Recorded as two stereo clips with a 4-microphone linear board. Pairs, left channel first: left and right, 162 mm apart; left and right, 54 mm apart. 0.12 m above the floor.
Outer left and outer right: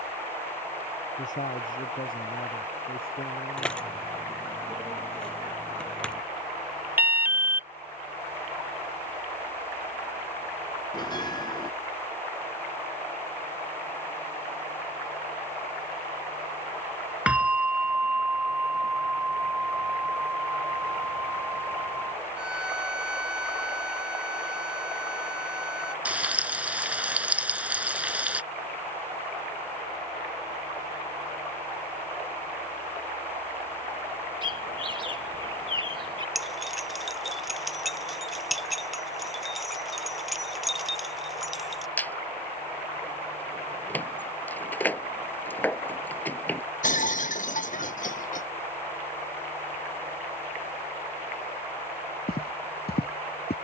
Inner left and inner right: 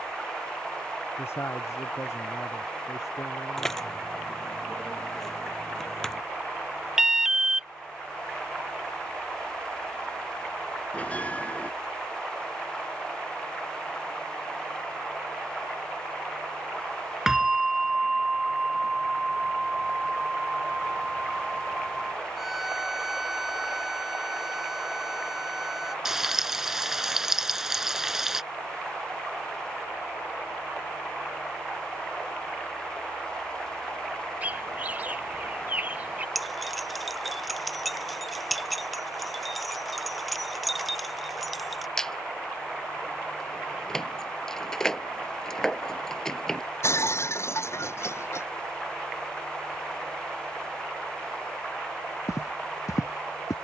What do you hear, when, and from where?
1.2 s a man speaking: 50° left (ahead or behind); by 4.6 s 75° left (ahead or behind)
3.6 s dishes clattering: 5° left (ahead or behind)
7.0 s an alarm: 15° right (ahead or behind)
10.9 s a bell: 25° left (ahead or behind)
17.3 s a bell: 10° right (ahead or behind)
22.4 s a violin: 5° right (ahead or behind)
26.1 s frying: 10° right (ahead or behind)
34.4 s a bird: 30° right (ahead or behind)
36.4 s keys jangling: centre (ahead or behind)
42.0 s a squeak: 10° left (ahead or behind)
46.8 s breaking glass: 55° left (ahead or behind)
52.3 s footsteps: 70° left (ahead or behind); by 53.5 s 80° left